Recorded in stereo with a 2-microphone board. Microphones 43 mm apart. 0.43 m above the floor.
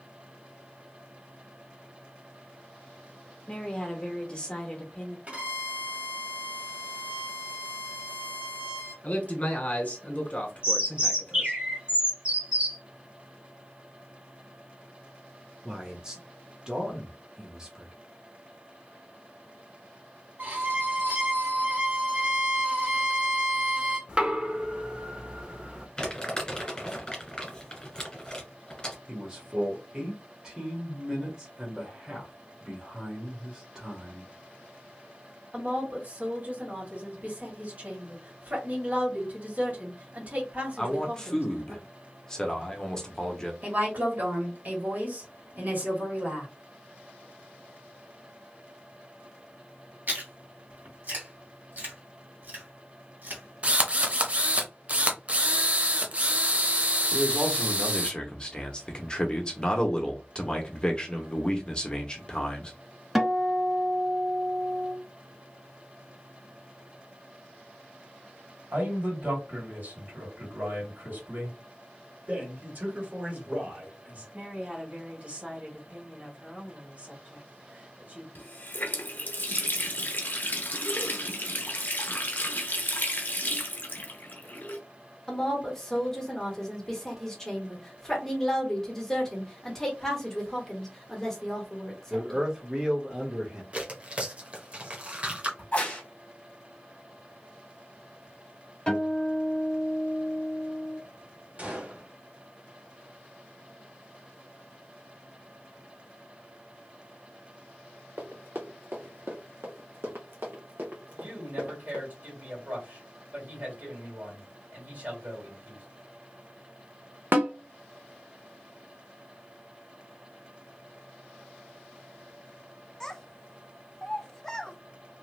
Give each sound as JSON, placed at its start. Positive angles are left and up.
{"t": 3.5, "sound": "a woman speaking", "side_deg": 25, "distance_m": 1.0}
{"t": 5.3, "sound": "a violin", "side_deg": -30, "distance_m": 1.2}
{"t": 9.0, "sound": "a man speaking", "side_deg": 30, "distance_m": 1.3}
{"t": 10.6, "sound": "a bird", "side_deg": -25, "distance_m": 2.5}
{"t": 15.6, "sound": "a man speaking", "side_deg": -20, "distance_m": 0.7}
{"t": 20.4, "sound": "a violin", "side_deg": -45, "distance_m": 1.7}
{"t": 24.1, "sound": "knocking", "side_deg": -25, "distance_m": 0.7}
{"t": 26.0, "sound": "crumpling", "side_deg": 20, "distance_m": 1.8}
{"t": 29.1, "sound": "a man speaking", "side_deg": -20, "distance_m": 1.3}
{"t": 35.5, "sound": "a woman speaking", "side_deg": -40, "distance_m": 2.0}
{"t": 40.8, "sound": "a man speaking", "side_deg": 15, "distance_m": 0.7}
{"t": 43.6, "sound": "a woman speaking", "side_deg": -45, "distance_m": 1.9}
{"t": 50.1, "sound": "chewing", "side_deg": -50, "distance_m": 1.7}
{"t": 53.6, "sound": "a drill", "side_deg": -35, "distance_m": 0.6}
{"t": 57.1, "sound": "a man speaking", "side_deg": 20, "distance_m": 0.8}
{"t": 63.1, "sound": "a guitar", "side_deg": -5, "distance_m": 0.9}
{"t": 68.7, "sound": "a man speaking", "side_deg": -45, "distance_m": 2.5}
{"t": 72.3, "sound": "a man speaking", "side_deg": -45, "distance_m": 1.7}
{"t": 74.3, "sound": "a woman speaking", "side_deg": -35, "distance_m": 1.8}
{"t": 78.3, "sound": "a running tap", "side_deg": 45, "distance_m": 0.7}
{"t": 85.3, "sound": "a woman speaking", "side_deg": 10, "distance_m": 1.3}
{"t": 92.1, "sound": "a man speaking", "side_deg": -20, "distance_m": 1.2}
{"t": 93.7, "sound": "tearing paper", "side_deg": -30, "distance_m": 1.0}
{"t": 95.6, "sound": "a crack", "side_deg": 35, "distance_m": 1.2}
{"t": 98.9, "sound": "a guitar", "side_deg": 20, "distance_m": 1.6}
{"t": 101.6, "sound": "a gunshot", "side_deg": -35, "distance_m": 1.1}
{"t": 108.2, "sound": "running footsteps", "side_deg": -65, "distance_m": 1.6}
{"t": 111.1, "sound": "a man speaking", "side_deg": -45, "distance_m": 2.5}
{"t": 117.3, "sound": "a snare drum", "side_deg": -55, "distance_m": 0.8}
{"t": 123.0, "sound": "a child speaking", "side_deg": 15, "distance_m": 0.5}